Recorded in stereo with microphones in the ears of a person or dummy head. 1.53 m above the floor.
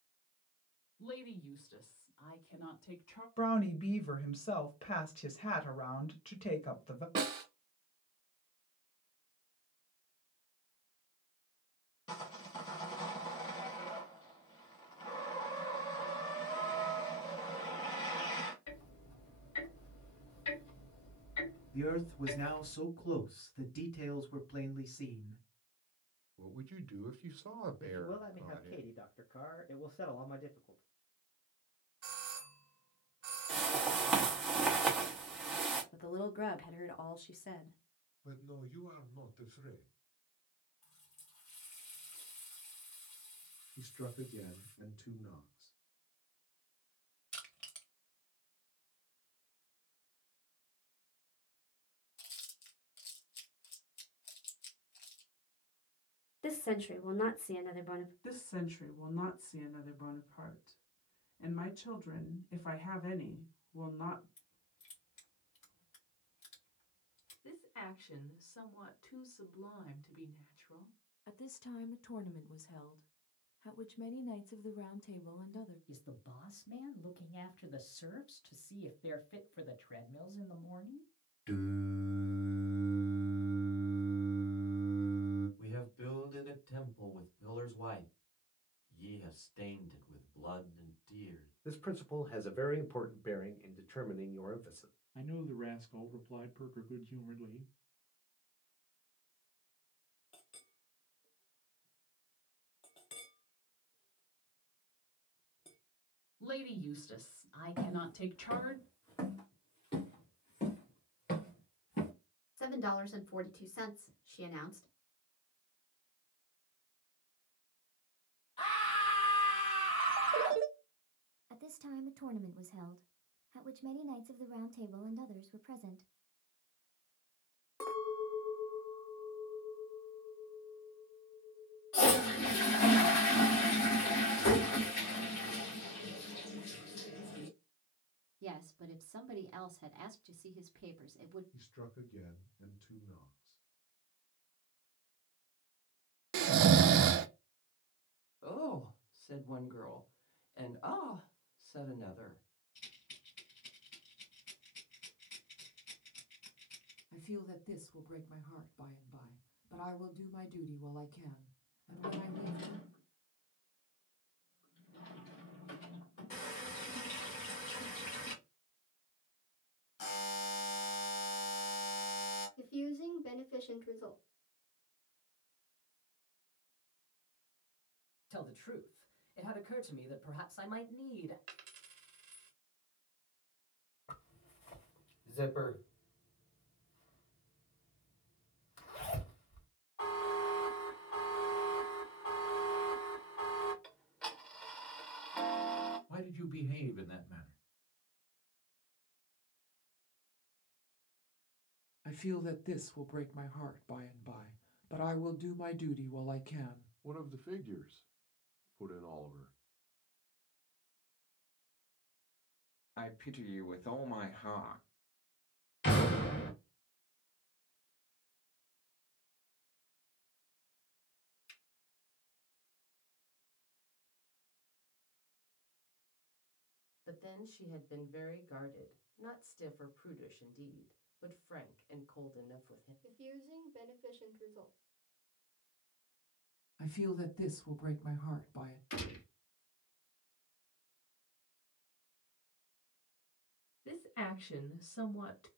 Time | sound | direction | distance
1.0 | a woman speaking | 45° left (ahead or behind) | 1.0 m
3.4 | a woman speaking | 30° left (ahead or behind) | 1.0 m
7.2 | a snare drum | 25° right (ahead or behind) | 1.5 m
12.1 | sawing | 25° left (ahead or behind) | 1.1 m
18.7 | ticking | 75° left (ahead or behind) | 1.7 m
21.7 | a man speaking | 75° left (ahead or behind) | 2 m
26.4 | a man speaking | 75° right (ahead or behind) | 0.9 m
27.8 | a man speaking | 40° left (ahead or behind) | 0.6 m
32.0 | a doorbell | 45° right (ahead or behind) | 1.1 m
33.5 | a whoosh | centre (ahead or behind) | 1.1 m
35.9 | a woman speaking | 40° left (ahead or behind) | 0.7 m
38.2 | a man speaking | 65° left (ahead or behind) | 1.6 m
40.8 | a running tap | 35° left (ahead or behind) | 1.0 m
43.8 | a man speaking | 80° left | 1.6 m
47.3 | crushing | 10° left (ahead or behind) | 1.0 m
52.2 | chewing | 50° left (ahead or behind) | 1.1 m
56.4 | a woman speaking | 30° left (ahead or behind) | 0.9 m
58.2 | a woman speaking | 75° left (ahead or behind) | 2.5 m
64.4 | crushing | 65° left (ahead or behind) | 2 m
67.4 | a woman speaking | 80° left | 1.6 m
71.3 | a woman speaking | 55° left (ahead or behind) | 0.6 m
75.9 | a man speaking | 50° left (ahead or behind) | 1.1 m
81.5 | singing | 55° left (ahead or behind) | 2 m
85.6 | a man speaking | 80° left | 1.8 m
91.7 | a man speaking | 15° left (ahead or behind) | 0.8 m
95.2 | a man speaking | 30° left (ahead or behind) | 1.1 m
100.3 | a clink | 25° left (ahead or behind) | 0.6 m
106.4 | a woman speaking | 70° left (ahead or behind) | 1.6 m
107.8 | footsteps | 5° right (ahead or behind) | 1.6 m
112.6 | a woman speaking | 65° left (ahead or behind) | 1.5 m
118.6 | a scream | 25° left (ahead or behind) | 0.5 m
120.0 | a ringtone | 40° right (ahead or behind) | 0.5 m
121.5 | a woman speaking | 55° right (ahead or behind) | 0.6 m
127.8 | a clink | 20° left (ahead or behind) | 0.7 m
131.9 | a toilet flushing | 75° left (ahead or behind) | 2 m
138.4 | a woman speaking | 75° right (ahead or behind) | 0.7 m
141.5 | a man speaking | 60° left (ahead or behind) | 1.0 m
146.3 | snoring | 65° right (ahead or behind) | 0.5 m
148.4 | a woman speaking | 75° left (ahead or behind) | 1.4 m
152.8 | a rattle | 60° left (ahead or behind) | 2.5 m
157.1 | a woman speaking | 65° left (ahead or behind) | 1.9 m
161.9 | a drawer | 65° left (ahead or behind) | 2 m
166.3 | a running tap | 45° left (ahead or behind) | 1.5 m
170.0 | a buzzer | 55° left (ahead or behind) | 1.2 m
172.6 | a woman speaking | 75° left (ahead or behind) | 1.3 m
178.3 | a man speaking | 70° left (ahead or behind) | 1.7 m
181.5 | a dropped coin | 45° right (ahead or behind) | 1.2 m
184.1 | a zipper | 65° left (ahead or behind) | 2.5 m
190.0 | a buzzer | 65° left (ahead or behind) | 2 m
193.8 | ticking | 5° left (ahead or behind) | 0.6 m
196.1 | a man speaking | 75° left (ahead or behind) | 2.0 m
202.1 | a woman speaking | 35° left (ahead or behind) | 0.7 m
207.0 | a man speaking | 10° right (ahead or behind) | 0.8 m
213.0 | a man speaking | 35° left (ahead or behind) | 0.7 m
215.8 | an explosion | 55° left (ahead or behind) | 1.7 m
221.5 | a finger snap | 60° left (ahead or behind) | 2.0 m
227.1 | a woman speaking | 65° left (ahead or behind) | 1.2 m
233.0 | a woman speaking | 35° right (ahead or behind) | 1.1 m
236.8 | a woman speaking | 65° left (ahead or behind) | 1.8 m
238.9 | a gunshot | 70° left (ahead or behind) | 2 m
243.8 | a woman speaking | 65° left (ahead or behind) | 1.5 m